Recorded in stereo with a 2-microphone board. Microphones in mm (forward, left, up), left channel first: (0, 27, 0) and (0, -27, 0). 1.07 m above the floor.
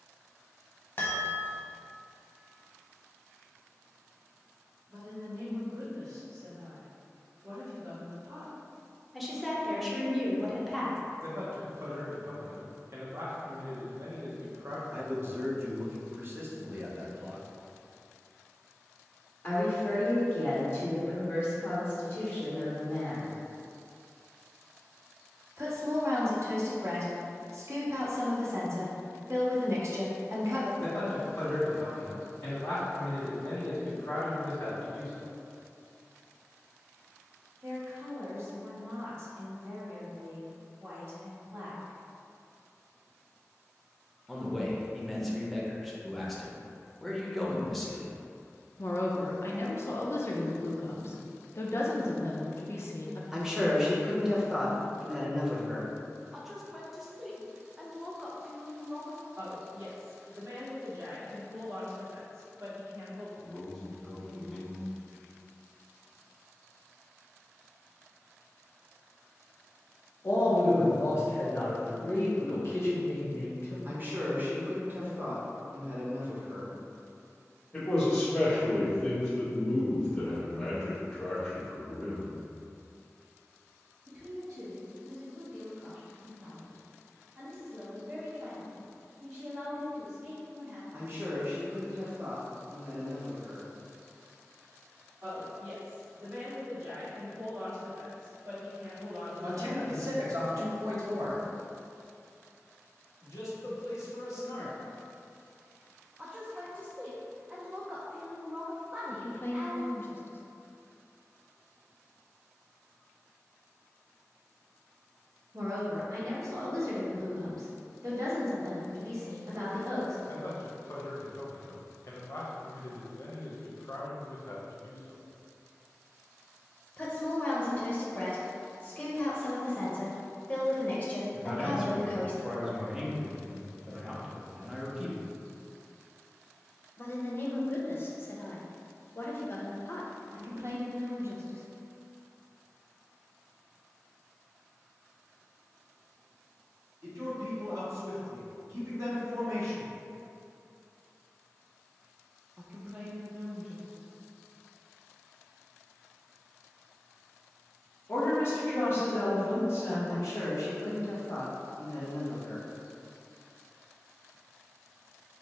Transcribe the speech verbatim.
"But in the name of goodness," said I, "what have you got in the pot?" As she sat there she reviewed what had passed. "I thought you preferred your company, and have asked me made as many as you'd try for." "I've observed you looking persistently at that clock." "I refer you again to the perverse constitution of man." Put small rounds of toasted bread, scoop out some of the center, fill with the mixture, and cover. "I thought you preferred your company, and have asked me made as many as you'd crowd into the set to do so." Their colors were not invariably white and black. On the way, he met three beggars, who asked him, "Where are you going, Vassili?" Moreover, I never saw a lizard in the blue gums, though dozens of them were to be seen. I'm sure she couldn't have thought you had enough of her. "I just went to sleep and woke up feeling lost." Oh, yes, the man with the jag had pulled onto the fence, but he handled rosy-colored wings. All who have lost headed out of the brave little kitchen maid named Tilly. I'm sure she couldn't have thought you had enough of her. It was especially things that moved that had a magic attraction for Grim. Between the two, there was a good deal of gossip and clamor, and Missus Lowe was very friendly when she allowed him to escape from the house. I'm sure she couldn't have thought you had enough of her. Oh, yes, the man with the jag had pulled onto the fence, but he handled onto Montana Pacific's off two points more. Just the place for a start. I just went to sleep and woke up feeling rather funny. You play how interesting. Moreover, I never saw a lizard in the blue gums, though dozens of them were to be seen about the oaks. "I thought you preferred your company, and have asked me made as many as you'd crowd into the set to do so." Put small rounds of toasted bread, scoop out some of the center, fill with the mixture, If and cover with a coating. Destroys our aim for the day, but I have to, and I repeat it. "But in the name of goodness," said I, "what have you got in the pot? I can claim him no injustice." "Get your people out swiftly, keeping them in formation." "I can claim him no injustice." "Order Mister Joss's elephants and..." I'm sure she couldn't have thought you had enough of her.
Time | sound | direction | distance
1.0 | a chime | 40° left (ahead or behind) | 0.9 m
4.9 | a woman speaking | 65° right (ahead or behind) | 1.3 m
9.1 | a woman speaking | centre (ahead or behind) | 0.8 m
11.2 | a man speaking | 50° right (ahead or behind) | 0.8 m
14.9 | a man speaking | 45° right (ahead or behind) | 0.7 m
19.4 | a woman speaking | 40° left (ahead or behind) | 1.5 m
25.6 | a woman speaking | 60° right (ahead or behind) | 1.2 m
30.8 | a man speaking | 55° left (ahead or behind) | 1.3 m
37.6 | a woman speaking | 45° right (ahead or behind) | 1.4 m
44.3 | a man speaking | centre (ahead or behind) | 0.8 m
48.8 | a woman speaking | 50° left (ahead or behind) | 0.5 m
53.3 | a man speaking | 10° right (ahead or behind) | 0.8 m
56.3 | a woman speaking | 5° right (ahead or behind) | 0.7 m
59.4 | a woman speaking | 55° right (ahead or behind) | 1.6 m
63.4 | a man speaking | 5° left (ahead or behind) | 0.8 m
70.2 | a man speaking | 50° left (ahead or behind) | 1.0 m
73.8 | a man speaking | 40° right (ahead or behind) | 0.9 m
77.7 | a man speaking | 30° left (ahead or behind) | 1.4 m
84.1 | a woman speaking | 70° right (ahead or behind) | 1.7 m
90.9 | a man speaking | 40° right (ahead or behind) | 0.8 m
95.2 | a woman speaking | 45° right (ahead or behind) | 1.7 m
99.4 | a man speaking | 75° right (ahead or behind) | 1.2 m
103.2 | a man speaking | 60° left (ahead or behind) | 1.3 m
106.2 | a woman speaking | 30° right (ahead or behind) | 0.5 m
109.1 | a woman speaking | 45° left (ahead or behind) | 0.5 m
115.5 | a woman speaking | 75° right (ahead or behind) | 1.5 m
120.3 | a man speaking | 60° left (ahead or behind) | 0.8 m
127.0 | a woman speaking | 25° left (ahead or behind) | 0.8 m
131.3 | a man speaking | 15° right (ahead or behind) | 0.7 m
137.0 | a woman speaking | 40° left (ahead or behind) | 0.7 m
140.3 | a woman speaking | 55° right (ahead or behind) | 0.6 m
147.0 | a man speaking | 60° right (ahead or behind) | 1.8 m
152.6 | a woman speaking | 20° right (ahead or behind) | 0.6 m
158.1 | a woman speaking | 50° left (ahead or behind) | 1.0 m
160.1 | a man speaking | 75° left (ahead or behind) | 1.2 m